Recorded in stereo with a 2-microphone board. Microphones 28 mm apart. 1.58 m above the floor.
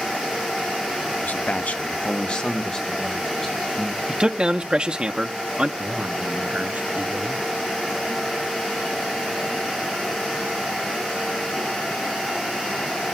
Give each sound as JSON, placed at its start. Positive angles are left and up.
{"t": 1.2, "sound": "a man speaking", "side_deg": 75, "distance_m": 0.7}
{"t": 4.1, "sound": "a man speaking", "side_deg": -35, "distance_m": 0.6}
{"t": 5.8, "sound": "a man speaking", "side_deg": -80, "distance_m": 3.0}